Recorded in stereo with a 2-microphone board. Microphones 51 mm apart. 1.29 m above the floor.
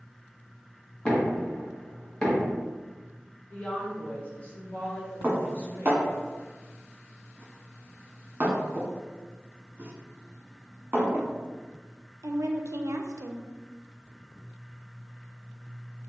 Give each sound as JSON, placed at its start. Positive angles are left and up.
{"t": 1.1, "sound": "knocking", "side_deg": 20, "distance_m": 1.2}
{"t": 3.5, "sound": "a woman speaking", "side_deg": 25, "distance_m": 1.6}
{"t": 5.2, "sound": "dishes clattering", "side_deg": -30, "distance_m": 1.3}
{"t": 12.2, "sound": "a woman speaking", "side_deg": -75, "distance_m": 0.6}